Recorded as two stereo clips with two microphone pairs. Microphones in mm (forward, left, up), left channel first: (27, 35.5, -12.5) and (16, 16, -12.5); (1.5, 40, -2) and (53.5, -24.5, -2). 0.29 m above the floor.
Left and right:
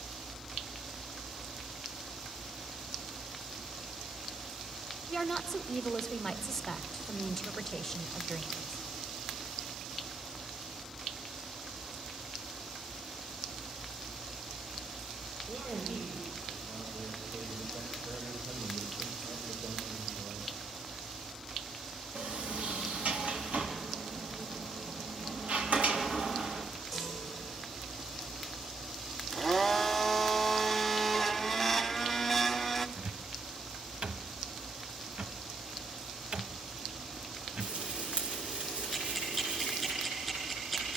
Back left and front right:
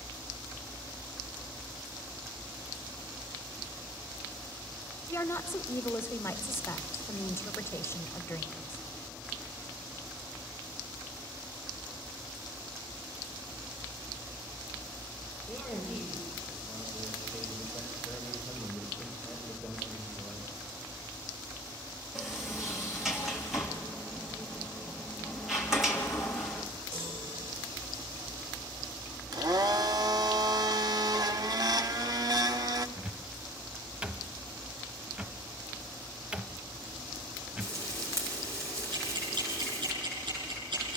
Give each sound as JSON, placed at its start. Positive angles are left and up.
{"t": 5.1, "sound": "a woman speaking", "azimuth_deg": 120, "distance_m": 1.0}
{"t": 15.5, "sound": "a man speaking", "azimuth_deg": -130, "distance_m": 6.0}
{"t": 22.1, "sound": "a sliding door", "azimuth_deg": -140, "distance_m": 2.5}
{"t": 26.9, "sound": "a chime", "azimuth_deg": -40, "distance_m": 3.5}
{"t": 29.3, "sound": "a blender", "azimuth_deg": -20, "distance_m": 0.7}
{"t": 33.0, "sound": "a cupboard door", "azimuth_deg": -125, "distance_m": 0.7}
{"t": 37.6, "sound": "frying", "azimuth_deg": -100, "distance_m": 4.5}
{"t": 38.9, "sound": "ticking", "azimuth_deg": -30, "distance_m": 9.5}